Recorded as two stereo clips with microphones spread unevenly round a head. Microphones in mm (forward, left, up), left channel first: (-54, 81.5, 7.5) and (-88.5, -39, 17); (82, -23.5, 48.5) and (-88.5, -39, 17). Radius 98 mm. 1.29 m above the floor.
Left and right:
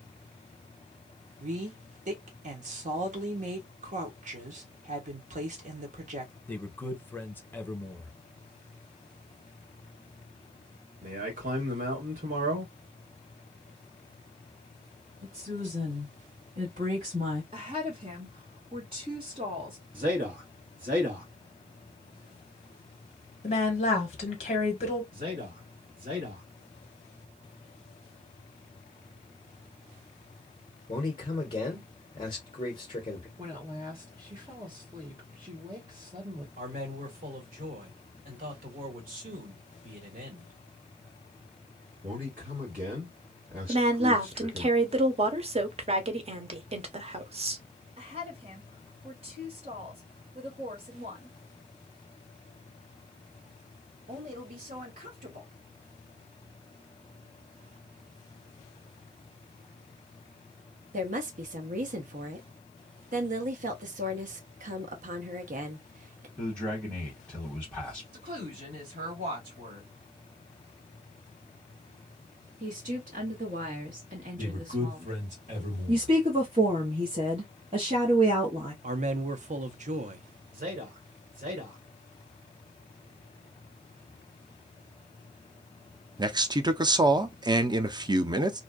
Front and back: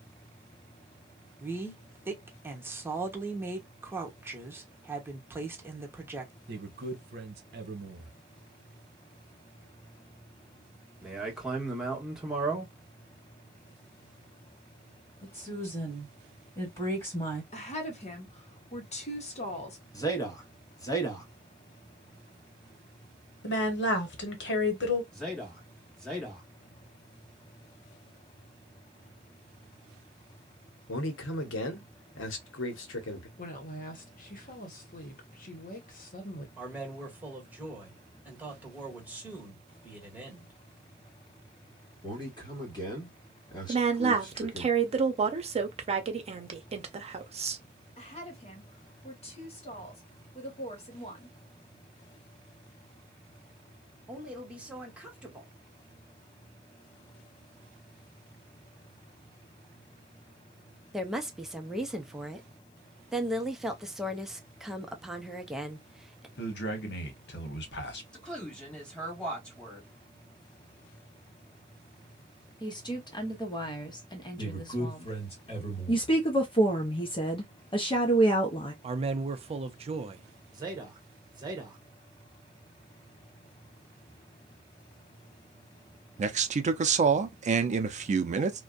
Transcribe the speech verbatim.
Three thick and solidly made couches had been placed in the projector. They were good friends evermore. May I climb the mountain tomorrow? But Susan, it breaks my... Ahead of him were two stalls. Zadok, Zadok. The man laughed and carried little... Zadok, Zadok. Won't he come again? Asked grief-stricken. When at last she fell asleep, she waked suddenly. Our men were full of joy and thought the war would soon be at an end. Won't he come again? Asked the man laughed and carried little water-soaked Raggedy Andy into the house. Ahead of him were two stalls with a horse in one. Only it'll be so uncomfortable. There must be some reason for it. Then Lily felt the soreness come upon her again. The dragon ate till it was past. Seclusion is her watchword. He stooped under the wires and entered the swamp. Good friends evermore. You speak of a form, he said, a shadowy outline. Our men were full of joy. Zadok, Zadok. Next he took a saw, and in a few minutes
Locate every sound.
1.4 s a woman speaking: 105° right, 1.0 m
6.5 s a man speaking: 150° left, 0.8 m
11.0 s a man speaking: 90° right, 1.4 m
15.2 s a woman speaking: 65° right, 1.7 m
17.5 s a woman speaking: 45° right, 1.0 m
19.9 s a man speaking: 65° right, 1.2 m
23.4 s a woman speaking: 30° left, 1.0 m
25.1 s a man speaking: 80° right, 1.6 m
30.9 s a man speaking: 10° left, 0.8 m
33.4 s a woman speaking: 35° right, 1.0 m
36.6 s a man speaking: 95° right, 1.6 m
42.0 s a man speaking: 60° right, 1.8 m
43.7 s a woman speaking: 135° right, 0.8 m
48.0 s a woman speaking: 50° right, 1.5 m
54.1 s a woman speaking: 95° right, 1.2 m
60.9 s a woman speaking: 90° right, 0.6 m
66.4 s a man speaking: 10° right, 1.0 m
68.1 s a woman speaking: 80° right, 1.6 m
72.6 s a woman speaking: 60° right, 1.1 m
74.4 s a man speaking: 50° right, 1.8 m
75.9 s a woman speaking: 60° right, 0.7 m
78.8 s a man speaking: 115° right, 0.5 m
80.5 s a man speaking: 110° right, 1.1 m
86.2 s a man speaking: 160° right, 0.6 m